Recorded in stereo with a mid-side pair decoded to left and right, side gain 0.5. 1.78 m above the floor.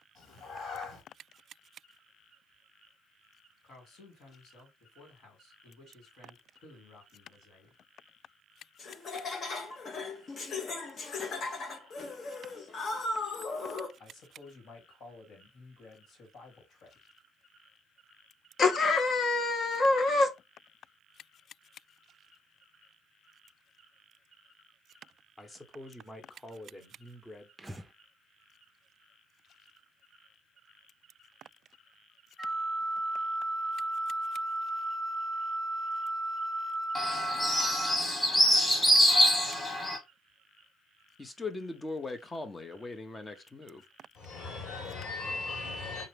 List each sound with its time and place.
0.1 s a cat meowing: 60° left, 3 m
3.6 s a man speaking: 60° left, 3 m
8.8 s laughter: 45° left, 1.0 m
14.0 s a man speaking: 65° left, 3 m
18.6 s a scream: 45° left, 0.8 m
25.4 s a man speaking: 15° left, 1.2 m
27.6 s breathing: 10° right, 0.7 m
32.4 s a flute: 15° left, 0.8 m
37.0 s a bird: 20° left, 1.5 m
41.2 s a man speaking: 20° left, 0.9 m
44.1 s a phone ringing: 70° left, 3 m